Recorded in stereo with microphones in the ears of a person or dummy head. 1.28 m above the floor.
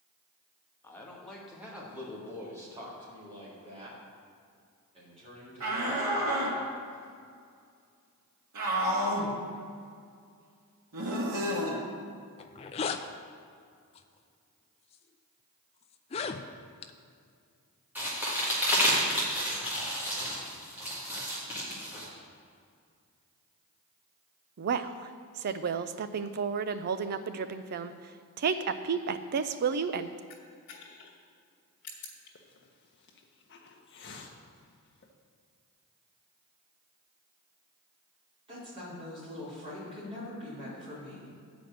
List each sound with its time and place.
0.8 s a man speaking: 15° left (ahead or behind), 1.4 m; by 6.6 s 35° right (ahead or behind), 4.5 m
5.6 s a shout: 80° right, 1.7 m
12.4 s a zipper: 25° left (ahead or behind), 0.6 m
17.9 s a crack: 10° right (ahead or behind), 2 m
24.6 s a woman speaking: 50° right (ahead or behind), 0.5 m
30.3 s a camera shutter: 50° left (ahead or behind), 1.3 m
32.4 s a hiss: 50° left (ahead or behind), 0.9 m
38.5 s a woman speaking: 30° right (ahead or behind), 4 m